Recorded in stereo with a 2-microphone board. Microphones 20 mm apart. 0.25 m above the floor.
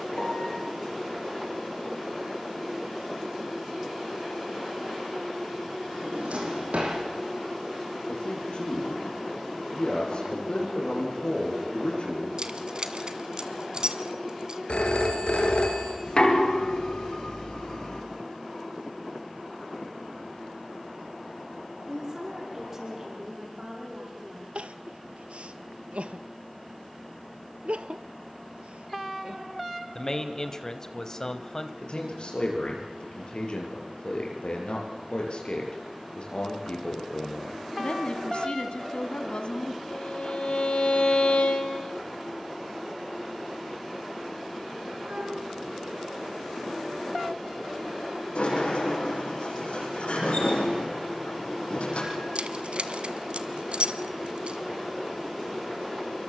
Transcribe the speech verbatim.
Yes, completely on the whole, originally. In the summer of eighteen eighty, my father left me. The main entrance was some hundred. The taint of slavery, the contagion of the plague, they had not quite escaped. It was on the people of Illinois. Then they proceeded to fill her bosom with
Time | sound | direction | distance
0.2 | a piano | 45° left (ahead or behind) | 5 m
5.9 | a drawer | 85° right | 7 m
8.1 | a man speaking | 50° left (ahead or behind) | 9 m
12.4 | keys jangling | 40° right (ahead or behind) | 1.8 m
14.7 | a phone ringing | 55° left (ahead or behind) | 3 m
16.1 | knocking | 50° left (ahead or behind) | 3 m
21.9 | a woman speaking | 25° right (ahead or behind) | 9.5 m
24.6 | crying | 75° right (ahead or behind) | 1.1 m
29.9 | a man speaking | 25° left (ahead or behind) | 1.2 m
31.8 | a man speaking | 50° left (ahead or behind) | 6.5 m
37.8 | a woman speaking | 55° left (ahead or behind) | 2 m
39.9 | a violin | 70° left (ahead or behind) | 4 m
45.1 | a flute | 75° right (ahead or behind) | 9 m
48.4 | a sliding door | 65° left (ahead or behind) | 10 m
52.4 | keys jangling | 60° right (ahead or behind) | 1.3 m